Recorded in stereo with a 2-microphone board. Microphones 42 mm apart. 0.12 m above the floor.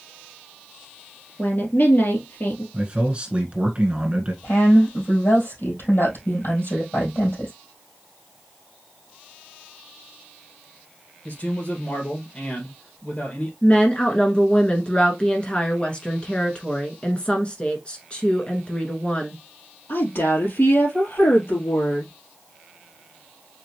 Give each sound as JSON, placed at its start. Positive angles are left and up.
{"t": 1.4, "sound": "a woman speaking", "side_deg": 60, "distance_m": 3.0}
{"t": 2.7, "sound": "a man speaking", "side_deg": -25, "distance_m": 1.4}
{"t": 4.4, "sound": "a woman speaking", "side_deg": 65, "distance_m": 3.5}
{"t": 11.2, "sound": "a man speaking", "side_deg": 45, "distance_m": 2.0}
{"t": 13.6, "sound": "a woman speaking", "side_deg": 30, "distance_m": 1.2}
{"t": 19.9, "sound": "a woman speaking", "side_deg": 65, "distance_m": 3.0}